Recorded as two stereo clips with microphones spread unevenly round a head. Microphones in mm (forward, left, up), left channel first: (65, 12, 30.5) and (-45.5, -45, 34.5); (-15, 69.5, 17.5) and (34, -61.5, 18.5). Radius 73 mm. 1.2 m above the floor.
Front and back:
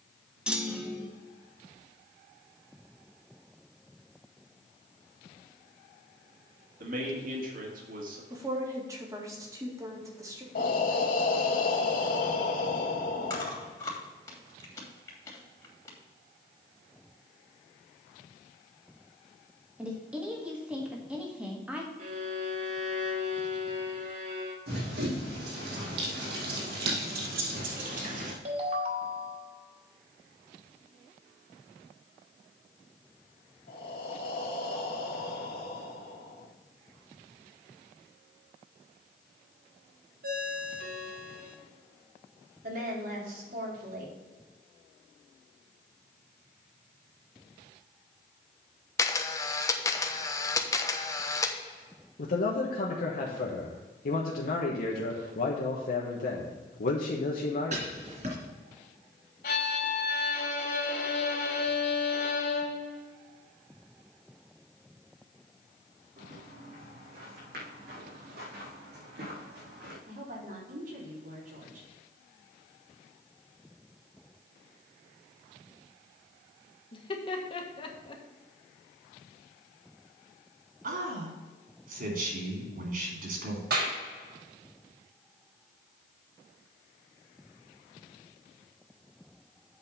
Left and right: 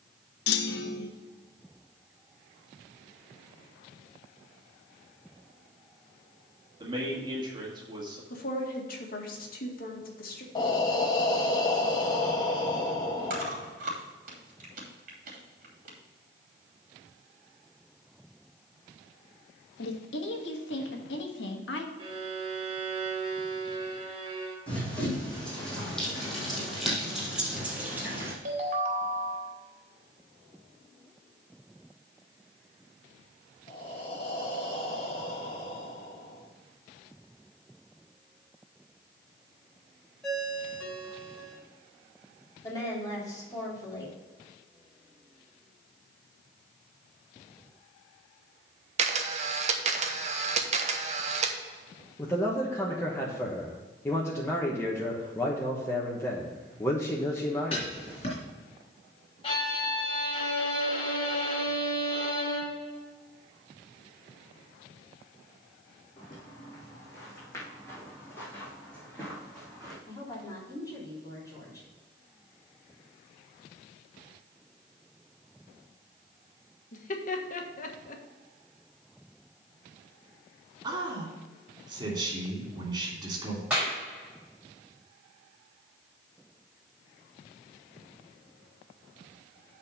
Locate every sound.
0.5 s a clunk: 125° left, 0.7 m
6.8 s a man speaking: 130° right, 2.0 m
8.3 s a woman speaking: 140° left, 1.9 m
10.6 s breathing: 50° left, 1.7 m
13.3 s chewing: 40° right, 3 m
19.8 s a woman speaking: 125° left, 1.4 m
22.0 s a violin: 130° right, 1.5 m
24.7 s running footsteps: 165° right, 4 m; by 28.4 s 140° right, 1.8 m
28.4 s a ringtone: 115° right, 2 m
33.7 s breathing: 55° left, 1.6 m
40.2 s a ringtone: 165° right, 4 m
42.6 s a woman speaking: straight behind, 3 m
49.0 s a camera shutter: 35° right, 1.1 m
52.2 s a man speaking: 35° left, 1.2 m
57.7 s writing: 165° left, 3 m
59.4 s a violin: 55° left, 2 m
66.2 s footsteps: 175° left, 4.5 m; by 70.0 s 160° right, 4 m
70.1 s a woman speaking: straight behind, 3.5 m
76.9 s laughter: 80° left, 1.4 m
80.8 s a man speaking: 135° right, 3 m
83.7 s a clap: 155° right, 4.5 m